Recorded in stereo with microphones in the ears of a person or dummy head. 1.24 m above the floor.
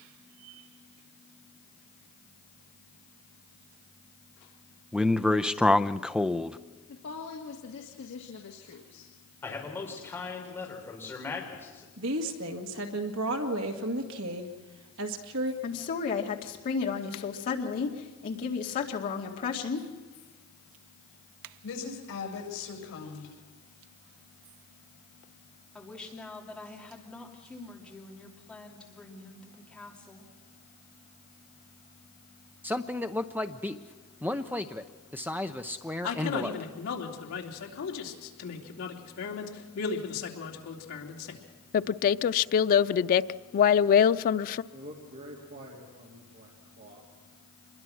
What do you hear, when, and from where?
4.9 s a man speaking: 5° right (ahead or behind), 0.6 m
6.9 s a woman speaking: 65° left (ahead or behind), 2.0 m
9.4 s a man speaking: 10° left (ahead or behind), 5 m
12.0 s a woman speaking: 65° right (ahead or behind), 1.9 m
15.6 s a woman speaking: 45° left (ahead or behind), 2 m
21.6 s a woman speaking: 80° left, 7 m
25.8 s a woman speaking: 5° left (ahead or behind), 3 m
32.6 s a man speaking: 10° right (ahead or behind), 0.8 m
36.0 s a man speaking: 70° left (ahead or behind), 3 m
41.7 s a woman speaking: 45° left (ahead or behind), 0.6 m
44.7 s a man speaking: 50° right (ahead or behind), 3 m